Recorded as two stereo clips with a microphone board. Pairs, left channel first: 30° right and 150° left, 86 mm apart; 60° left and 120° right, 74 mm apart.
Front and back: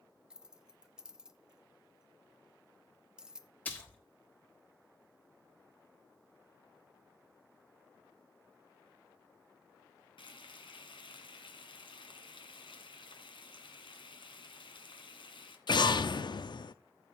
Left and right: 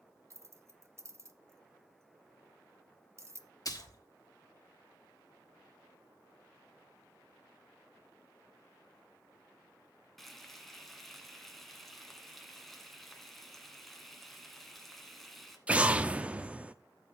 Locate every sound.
0.3 s keys jangling: 135° right, 0.6 m
3.6 s a splash: 40° left, 1.5 m
10.2 s frying: 30° right, 1.5 m
15.7 s an explosion: 50° right, 0.5 m